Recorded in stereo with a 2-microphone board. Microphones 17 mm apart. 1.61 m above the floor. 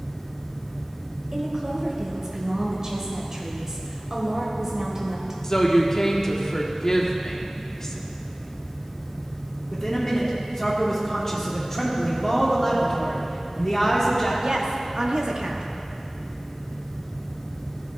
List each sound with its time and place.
1.3 s a woman speaking: 35° right (ahead or behind), 1.1 m
5.4 s a woman speaking: 30° left (ahead or behind), 1.1 m
9.7 s a man speaking: 25° left (ahead or behind), 1.3 m
14.4 s a woman speaking: 45° right (ahead or behind), 0.8 m